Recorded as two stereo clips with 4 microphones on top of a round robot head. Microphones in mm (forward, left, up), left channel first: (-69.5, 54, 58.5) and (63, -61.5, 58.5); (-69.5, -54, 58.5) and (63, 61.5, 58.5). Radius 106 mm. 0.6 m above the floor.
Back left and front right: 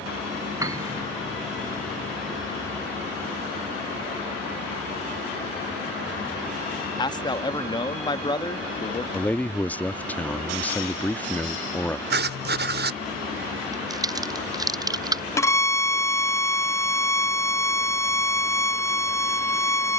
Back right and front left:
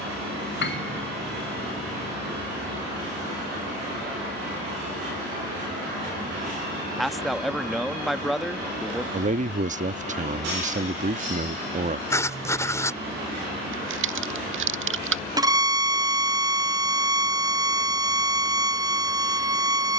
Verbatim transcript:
Hast thou ever known, my brother, the work? A lady who has left town may send a brief note or a...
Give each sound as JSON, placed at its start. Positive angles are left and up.
{"t": 0.6, "sound": "a piano", "azimuth_deg": -115}
{"t": 7.0, "sound": "a man speaking", "azimuth_deg": 130}
{"t": 9.1, "sound": "a man speaking", "azimuth_deg": 60}
{"t": 12.1, "sound": "writing", "azimuth_deg": -65}
{"t": 13.7, "sound": "a crack", "azimuth_deg": 30}
{"t": 15.4, "sound": "a violin", "azimuth_deg": 85}